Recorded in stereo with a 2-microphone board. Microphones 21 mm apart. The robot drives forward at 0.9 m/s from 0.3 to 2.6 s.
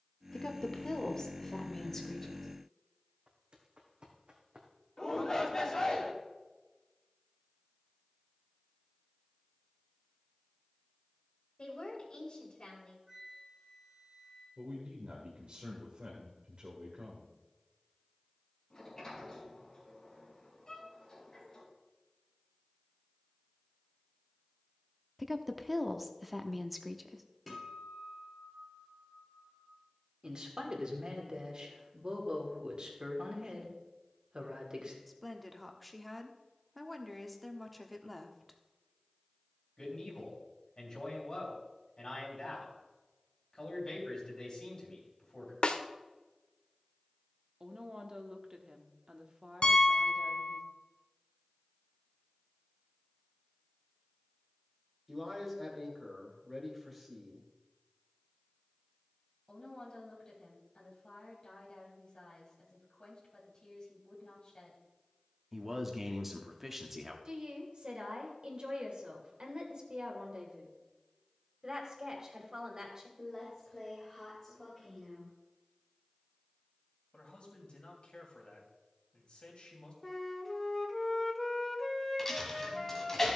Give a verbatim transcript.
Pick up the pills, the fat man screeched. They were an ancient family. But we need not be concerned with them until they come. Pick up the pills, the fat man screeches. In spite of his mad dash, Bobo, who had spurred on ahead, arrived ex- Splendid hop she had. I wonder, is there much of it left? Good and evil, and joy and woe, and I and thou. Colored vapors did they seem to me before. Onawandah looked at him, and the fire died out of his. He lies at anchor, ready for sea. Onawandah looked at him, and the fire died out of his eyes, as if quenched by the tears he would not shed. He was gaining some proficiency, however. Do you, said I, enjoy yourself, and let this be our rendezvous. For that sketch had fallen that ch- Let's play Hot Volcano. But her husband did not care for that, and said she must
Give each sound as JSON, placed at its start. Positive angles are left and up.
{"t": 0.3, "sound": "a woman speaking", "side_deg": 50, "distance_m": 1.3}
{"t": 3.3, "sound": "footsteps", "side_deg": -65, "distance_m": 2.5}
{"t": 5.0, "sound": "a shout", "side_deg": 35, "distance_m": 1.5}
{"t": 11.6, "sound": "a woman speaking", "side_deg": 60, "distance_m": 2.5}
{"t": 13.1, "sound": "a flute", "side_deg": -20, "distance_m": 5.0}
{"t": 14.6, "sound": "a man speaking", "side_deg": -65, "distance_m": 1.8}
{"t": 18.7, "sound": "a sliding door", "side_deg": 30, "distance_m": 4.0}
{"t": 20.7, "sound": "a violin", "side_deg": 35, "distance_m": 3.0}
{"t": 25.2, "sound": "a woman speaking", "side_deg": 0, "distance_m": 0.6}
{"t": 27.5, "sound": "a guitar", "side_deg": 0, "distance_m": 3.0}
{"t": 30.2, "sound": "a man speaking", "side_deg": -45, "distance_m": 1.9}
{"t": 35.1, "sound": "a woman speaking", "side_deg": 0, "distance_m": 1.0}
{"t": 39.8, "sound": "a man speaking", "side_deg": 40, "distance_m": 4.5}
{"t": 45.6, "sound": "a snare drum", "side_deg": 75, "distance_m": 0.7}
{"t": 47.6, "sound": "a woman speaking", "side_deg": -35, "distance_m": 1.1}
{"t": 49.6, "sound": "a piano", "side_deg": 60, "distance_m": 1.0}
{"t": 55.1, "sound": "a man speaking", "side_deg": 5, "distance_m": 2.0}
{"t": 59.5, "sound": "a woman speaking", "side_deg": 45, "distance_m": 3.0}
{"t": 65.5, "sound": "a man speaking", "side_deg": -10, "distance_m": 1.0}
{"t": 67.2, "sound": "a woman speaking", "side_deg": -60, "distance_m": 2.5}
{"t": 71.6, "sound": "a woman speaking", "side_deg": -35, "distance_m": 2.5}
{"t": 73.2, "sound": "a woman speaking", "side_deg": 5, "distance_m": 3.0}
{"t": 77.1, "sound": "a man speaking", "side_deg": 75, "distance_m": 3.0}
{"t": 80.0, "sound": "a flute", "side_deg": 10, "distance_m": 1.1}
{"t": 82.2, "sound": "a dropped coin", "side_deg": 20, "distance_m": 2.0}